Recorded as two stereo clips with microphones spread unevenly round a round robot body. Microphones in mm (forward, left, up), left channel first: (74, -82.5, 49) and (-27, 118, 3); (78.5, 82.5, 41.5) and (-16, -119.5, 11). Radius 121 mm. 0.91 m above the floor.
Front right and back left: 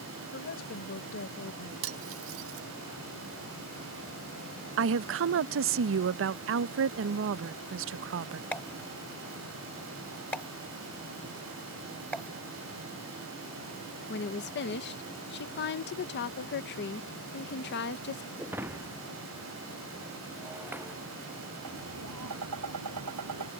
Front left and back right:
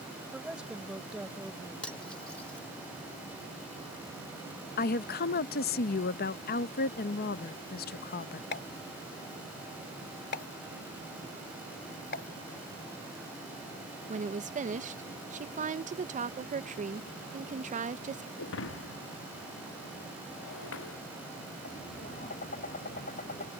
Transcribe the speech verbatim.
I have come up to see you about Alfred and Robert, Mister Cropper. When it was finished, she climbed to the top of her tree and contrived to...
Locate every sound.
0.3 s a woman speaking: 30° right
1.8 s cutlery clinking: 150° left
4.8 s a woman speaking: 120° left
8.5 s a pop: 20° left
14.1 s a woman speaking: 95° right
18.4 s breaking glass: 35° left
21.6 s tapping: 125° left